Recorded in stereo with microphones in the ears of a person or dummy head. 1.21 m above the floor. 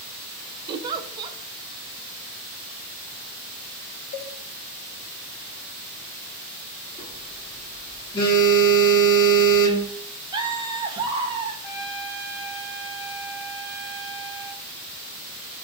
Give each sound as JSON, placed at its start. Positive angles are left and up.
{"t": 0.7, "sound": "a giggle", "side_deg": -25, "distance_m": 0.5}
{"t": 4.1, "sound": "a cowbell", "side_deg": 50, "distance_m": 0.7}
{"t": 7.0, "sound": "a phone buzzing", "side_deg": 25, "distance_m": 3.0}
{"t": 10.3, "sound": "laughter", "side_deg": -20, "distance_m": 1.1}
{"t": 11.6, "sound": "a trumpet", "side_deg": 25, "distance_m": 1.5}